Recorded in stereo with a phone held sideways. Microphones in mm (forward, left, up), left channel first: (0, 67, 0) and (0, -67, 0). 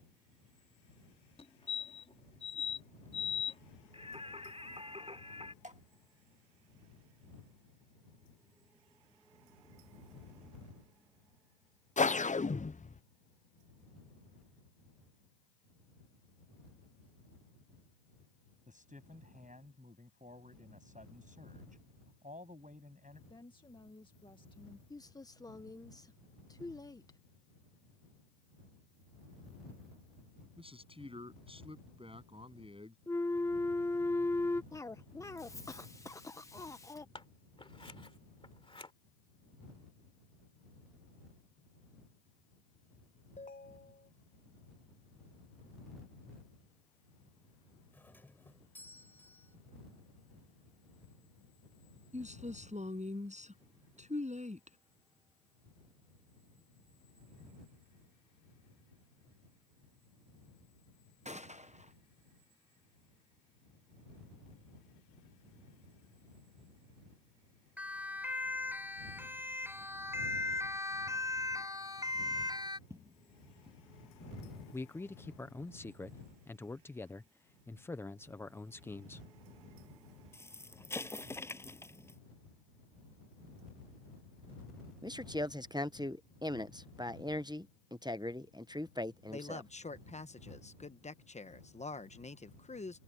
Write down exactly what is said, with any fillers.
The stiffened hand moving forward in a sudden surge. All the weight and energy. Then Sir Malleus brushed him in useless longings. Too late. Missus Teeter slipped back on the egg. No, no. Useless longings. Too late. We agree to keep our own secret and to work together in furtherance of our own schemes. Mister Childs has come to eminence by energy, integrity, and true faith in himself. They loved short passages, good deck chairs, large native crews,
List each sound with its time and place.
1.4 s a fire alarm: 50° left (ahead or behind)
3.9 s singing: 50° right (ahead or behind)
5.6 s dripping: 65° right (ahead or behind)
12.0 s a whoosh: 75° left (ahead or behind)
18.7 s a man speaking: 90° right
23.3 s a woman speaking: 40° left (ahead or behind)
24.9 s a woman speaking: 30° left (ahead or behind)
30.6 s a man speaking: 45° right (ahead or behind)
33.1 s a flute: 20° left (ahead or behind)
34.7 s a cough: 25° left (ahead or behind)
37.1 s scissors: 45° left (ahead or behind)
43.4 s a ringtone: 80° left
47.9 s a doorbell: 15° left (ahead or behind)
52.1 s a woman speaking: 65° right (ahead or behind)
61.2 s a gunshot: 65° right (ahead or behind)
67.8 s a siren: 10° right (ahead or behind); by 72.8 s 35° right (ahead or behind)
72.9 s footsteps: 25° right (ahead or behind); by 74.6 s 55° right (ahead or behind)
74.7 s a man speaking: 20° left (ahead or behind)
80.3 s an explosion: 20° left (ahead or behind)
85.0 s a man speaking: 35° right (ahead or behind)
89.3 s a man speaking: 65° left (ahead or behind)